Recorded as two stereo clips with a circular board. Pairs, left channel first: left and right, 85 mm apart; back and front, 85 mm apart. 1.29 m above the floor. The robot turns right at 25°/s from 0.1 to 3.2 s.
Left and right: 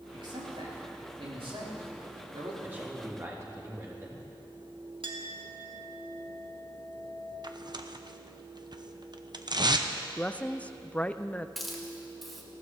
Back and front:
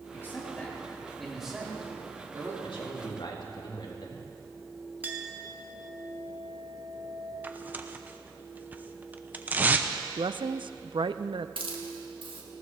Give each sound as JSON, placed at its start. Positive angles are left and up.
{"t": 0.1, "sound": "a man speaking", "azimuth_deg": -115, "distance_m": 4.0}
{"t": 2.6, "sound": "a man speaking", "azimuth_deg": -160, "distance_m": 3.0}
{"t": 5.0, "sound": "a clink", "azimuth_deg": -70, "distance_m": 1.6}
{"t": 7.4, "sound": "tearing paper", "azimuth_deg": -65, "distance_m": 0.8}
{"t": 10.2, "sound": "a woman speaking", "azimuth_deg": 15, "distance_m": 0.6}
{"t": 11.6, "sound": "a hiss", "azimuth_deg": 0, "distance_m": 1.9}